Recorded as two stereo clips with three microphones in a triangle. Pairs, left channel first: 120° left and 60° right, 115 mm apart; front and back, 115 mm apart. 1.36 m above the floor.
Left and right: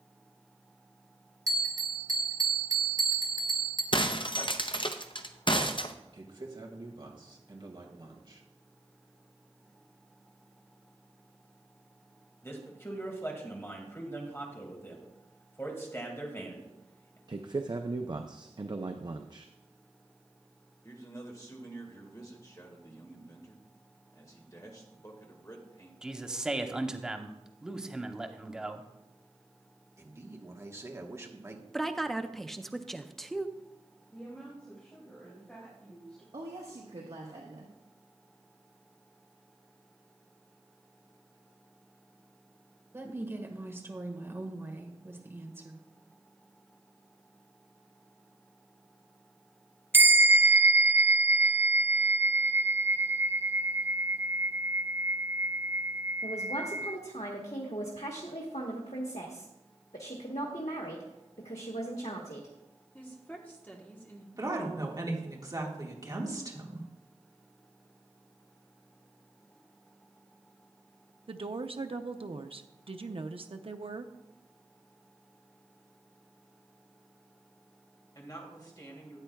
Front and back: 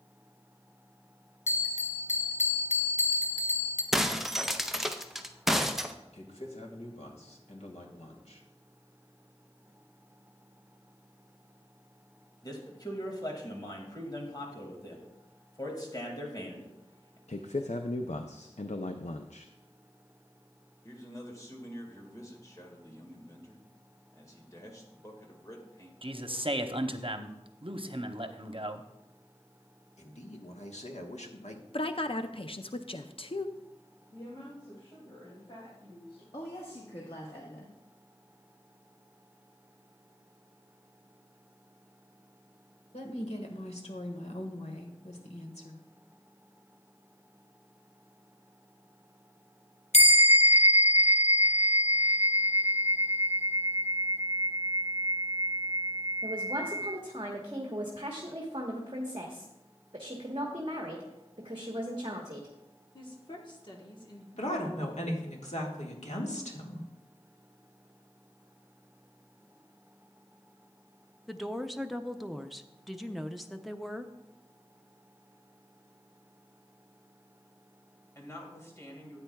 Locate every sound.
1.5 s a bell: straight ahead, 0.9 m
3.9 s breaking glass: 95° left, 0.6 m
6.1 s a man speaking: 15° right, 1.9 m
12.4 s a man speaking: 50° left, 2 m
17.3 s a man speaking: 5° right, 0.5 m
20.8 s a man speaking: 60° left, 1.8 m
26.0 s a man speaking: 145° right, 0.7 m
30.0 s a man speaking: 5° left, 1.3 m
31.7 s a woman speaking: 35° left, 0.5 m
34.1 s a woman speaking: 40° left, 3 m
36.3 s a woman speaking: 35° right, 1.4 m
42.9 s a woman speaking: 10° left, 1.5 m
49.9 s a bell: 10° left, 0.5 m
56.2 s a man speaking: 135° left, 1.2 m
63.0 s a woman speaking: 45° left, 1.2 m
64.3 s a woman speaking: 5° right, 1.7 m
71.3 s a woman speaking: 90° right, 0.5 m
78.2 s a woman speaking: 65° left, 2.5 m